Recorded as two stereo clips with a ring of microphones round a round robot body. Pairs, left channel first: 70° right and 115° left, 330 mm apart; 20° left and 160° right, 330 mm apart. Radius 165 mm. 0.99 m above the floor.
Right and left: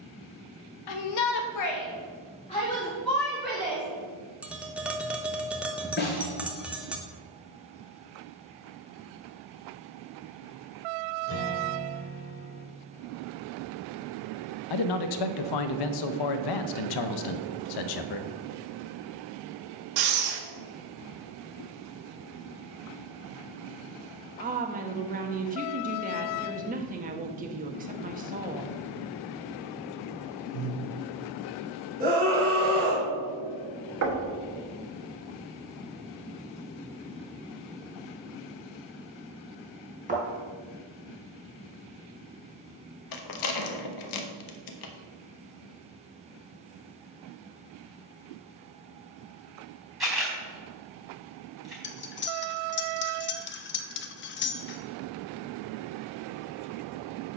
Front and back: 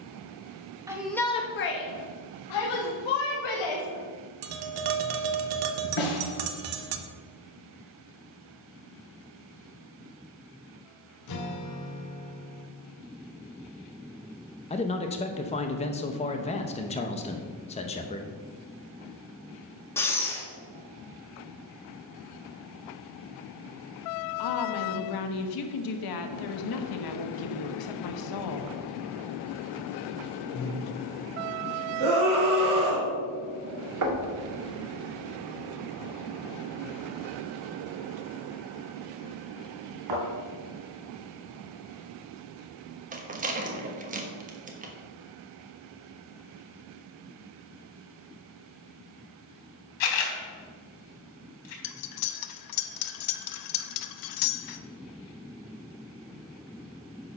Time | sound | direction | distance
0.9 | a shout | 75° right | 1.3 m
4.4 | tapping | 160° right | 0.9 m
6.0 | a snare drum | 5° right | 4 m
11.3 | a guitar | 15° right | 1.3 m
14.7 | a man speaking | 50° right | 0.7 m
20.0 | breathing | 105° left | 1.3 m
24.4 | a woman speaking | 45° left | 1.2 m
30.5 | breathing | 30° right | 2.5 m
32.0 | a scream | 175° left | 4.5 m
34.0 | knocking | 155° left | 2.5 m
40.1 | a thud | straight behind | 4.5 m
43.1 | a rattle | 90° right | 1.2 m
50.0 | a camera shutter | 20° left | 4 m
51.8 | cutlery clinking | 10° right | 0.8 m